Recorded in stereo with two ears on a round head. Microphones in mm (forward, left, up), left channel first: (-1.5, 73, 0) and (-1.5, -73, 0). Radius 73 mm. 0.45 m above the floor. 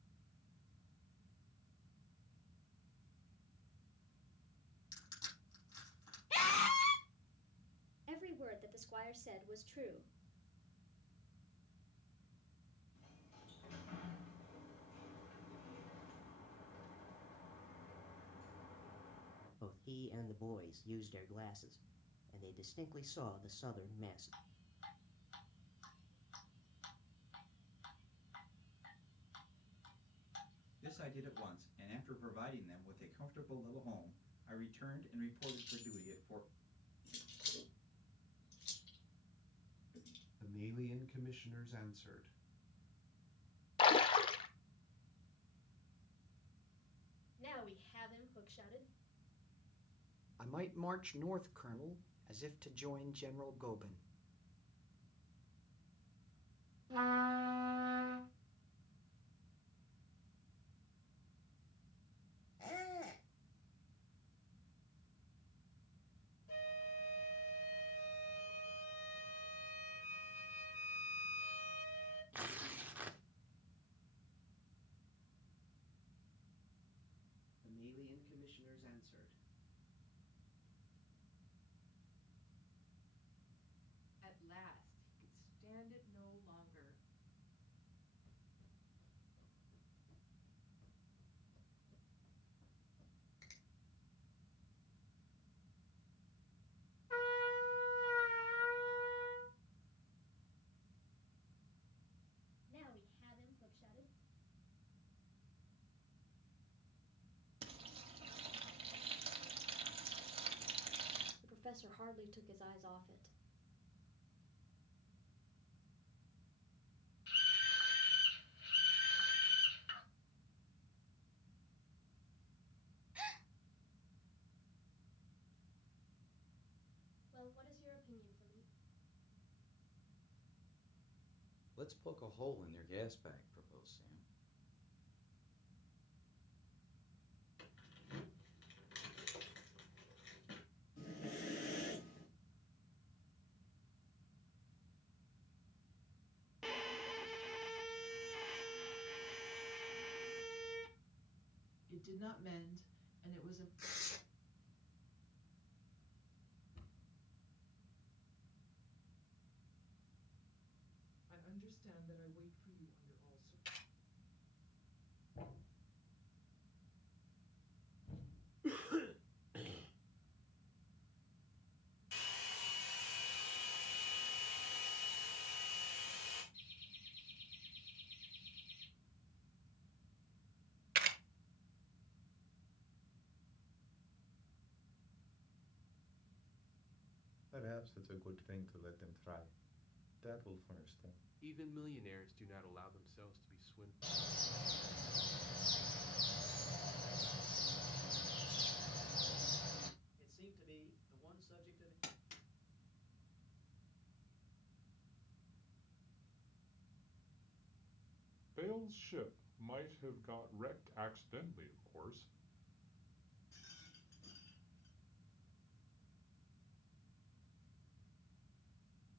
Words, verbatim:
Every word that the squire said was true. Both he and the boys used their glasses, and they distinctly saw the southern mist. This I did at once, and after providing them with a comfortable little home, I returned and reported for duty at Fort... The Malian commissioners answered. Now we have him, Hook shouted. I might march north, Colonel, as if to join General Goeben. The Malian commissioners answered. At last, he could stand it no longer. Now we have him, Hook shouted. The professor hardly took his eyes off it. Well, what is your opinion, Philippe? Let's poke a hole in their gas bag, proposed Sam. It did not mend, and it was a... I understand that I wait for you under all circumstances. Perhaps it's a good thing to let them try. That will furnish them. Even millionaires do not allow themselves to be swindled. It seemed to be the one subject of... Bale's ship might have got wrecked accidentally, of course.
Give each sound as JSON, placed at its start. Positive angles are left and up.
{"t": 4.9, "sound": "crushing", "side_deg": 25, "distance_m": 6.0}
{"t": 6.3, "sound": "a scream", "side_deg": 40, "distance_m": 2.5}
{"t": 8.1, "sound": "a woman speaking", "side_deg": -45, "distance_m": 1.7}
{"t": 12.9, "sound": "a sliding door", "side_deg": 40, "distance_m": 2.5}
{"t": 19.6, "sound": "a man speaking", "side_deg": 25, "distance_m": 0.9}
{"t": 24.3, "sound": "dripping", "side_deg": 80, "distance_m": 4.0}
{"t": 30.8, "sound": "a man speaking", "side_deg": 45, "distance_m": 5.5}
{"t": 35.4, "sound": "keys jangling", "side_deg": 65, "distance_m": 4.5}
{"t": 40.4, "sound": "a man speaking", "side_deg": 0, "distance_m": 2.5}
{"t": 43.8, "sound": "a splash", "side_deg": 30, "distance_m": 0.6}
{"t": 47.4, "sound": "a woman speaking", "side_deg": 40, "distance_m": 2.5}
{"t": 50.4, "sound": "a man speaking", "side_deg": -5, "distance_m": 1.2}
{"t": 56.9, "sound": "a trumpet", "side_deg": -25, "distance_m": 1.6}
{"t": 62.6, "sound": "a squeak", "side_deg": 25, "distance_m": 2.5}
{"t": 66.5, "sound": "a flute", "side_deg": 55, "distance_m": 7.0}
{"t": 72.3, "sound": "tearing paper", "side_deg": -10, "distance_m": 0.8}
{"t": 77.6, "sound": "a man speaking", "side_deg": 40, "distance_m": 4.0}
{"t": 84.2, "sound": "a woman speaking", "side_deg": 60, "distance_m": 5.5}
{"t": 88.2, "sound": "footsteps", "side_deg": 80, "distance_m": 4.5}
{"t": 93.4, "sound": "a finger snap", "side_deg": 20, "distance_m": 4.0}
{"t": 97.1, "sound": "a trumpet", "side_deg": 30, "distance_m": 3.5}
{"t": 102.7, "sound": "a woman speaking", "side_deg": 45, "distance_m": 5.5}
{"t": 107.6, "sound": "frying", "side_deg": -35, "distance_m": 1.2}
{"t": 111.4, "sound": "a woman speaking", "side_deg": -30, "distance_m": 1.4}
{"t": 117.3, "sound": "a scream", "side_deg": 75, "distance_m": 4.5}
{"t": 123.2, "sound": "a gasp", "side_deg": -10, "distance_m": 0.9}
{"t": 127.3, "sound": "a woman speaking", "side_deg": 30, "distance_m": 3.0}
{"t": 131.8, "sound": "a man speaking", "side_deg": 25, "distance_m": 1.2}
{"t": 137.6, "sound": "keys jangling", "side_deg": 80, "distance_m": 4.0}
{"t": 141.0, "sound": "breathing", "side_deg": 55, "distance_m": 4.0}
{"t": 146.6, "sound": "a violin", "side_deg": 0, "distance_m": 0.6}
{"t": 151.9, "sound": "a woman speaking", "side_deg": 70, "distance_m": 4.0}
{"t": 153.8, "sound": "tearing paper", "side_deg": 60, "distance_m": 5.5}
{"t": 156.8, "sound": "a cupboard door", "side_deg": 50, "distance_m": 3.0}
{"t": 161.3, "sound": "a woman speaking", "side_deg": 30, "distance_m": 6.0}
{"t": 163.7, "sound": "a camera shutter", "side_deg": 30, "distance_m": 5.5}
{"t": 165.3, "sound": "a thud", "side_deg": 40, "distance_m": 1.2}
{"t": 168.6, "sound": "a cough", "side_deg": -10, "distance_m": 0.9}
{"t": 172.1, "sound": "a hair dryer", "side_deg": 70, "distance_m": 3.5}
{"t": 176.5, "sound": "laughter", "side_deg": 60, "distance_m": 7.5}
{"t": 180.9, "sound": "a camera shutter", "side_deg": -60, "distance_m": 1.0}
{"t": 187.5, "sound": "a man speaking", "side_deg": -5, "distance_m": 1.8}
{"t": 191.4, "sound": "a man speaking", "side_deg": 5, "distance_m": 1.2}
{"t": 194.0, "sound": "a bird", "side_deg": 30, "distance_m": 6.5}
{"t": 200.2, "sound": "a man speaking", "side_deg": 25, "distance_m": 5.0}
{"t": 202.0, "sound": "crumpling", "side_deg": 50, "distance_m": 2.0}
{"t": 208.6, "sound": "a man speaking", "side_deg": -15, "distance_m": 1.4}
{"t": 213.5, "sound": "a rattle", "side_deg": 15, "distance_m": 2.5}